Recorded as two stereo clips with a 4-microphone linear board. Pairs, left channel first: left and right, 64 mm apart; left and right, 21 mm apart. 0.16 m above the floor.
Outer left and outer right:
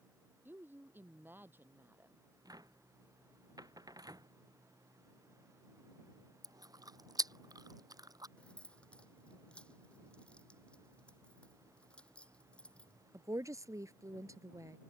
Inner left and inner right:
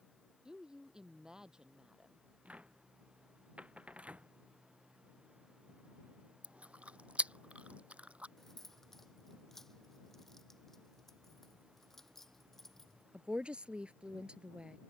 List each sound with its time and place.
0.5 s a woman speaking: 35° right (ahead or behind)
2.5 s a cupboard door: 80° right
6.4 s chewing: 85° right
8.4 s keys jangling: 15° left (ahead or behind)
13.1 s a woman speaking: 55° right (ahead or behind)